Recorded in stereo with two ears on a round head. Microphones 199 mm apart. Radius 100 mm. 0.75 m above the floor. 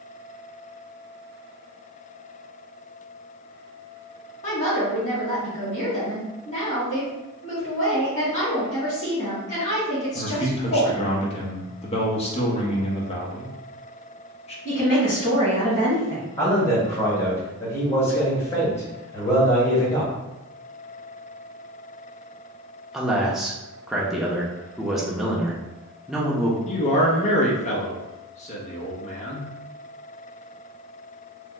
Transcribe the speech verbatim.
My mother would never let me go near them, and now they've moved away and I don't ever see them, and I think it's Her feet just touched the horrible. ground again. The bell was still ringing in the valley. You can make a story out of anything. Alan then cried out that he was getting faint and well nigh giving up. "Alas," cried the other, who was the milliner, "no one will—" "You are a merry fellow," said the old man.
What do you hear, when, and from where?
4.4 s a woman speaking: 30° left (ahead or behind), 1.4 m
10.2 s a man speaking: 30° left (ahead or behind), 0.7 m
14.7 s a woman speaking: 40° left (ahead or behind), 1.5 m
16.4 s a man speaking: 30° left (ahead or behind), 1.1 m
22.9 s a man speaking: centre (ahead or behind), 0.6 m
26.7 s a man speaking: 30° left (ahead or behind), 0.6 m